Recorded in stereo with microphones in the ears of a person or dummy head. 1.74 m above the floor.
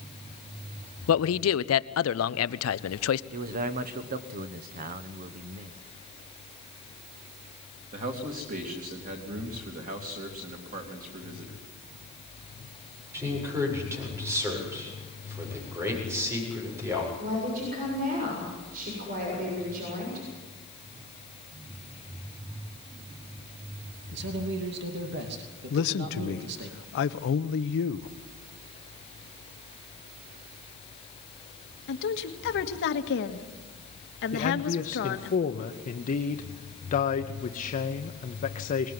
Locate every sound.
1.1 s a man speaking: 85° left, 0.7 m
3.3 s a man speaking: 45° right (ahead or behind), 1.3 m
7.9 s a man speaking: 40° right (ahead or behind), 3 m
13.1 s a man speaking: 20° right (ahead or behind), 7.5 m
17.2 s a woman speaking: 55° right (ahead or behind), 7.5 m
24.1 s a man speaking: 70° right (ahead or behind), 3 m
25.7 s a man speaking: 65° left (ahead or behind), 0.9 m
31.9 s a woman speaking: 70° left (ahead or behind), 1.7 m
34.3 s a man speaking: 45° left (ahead or behind), 0.9 m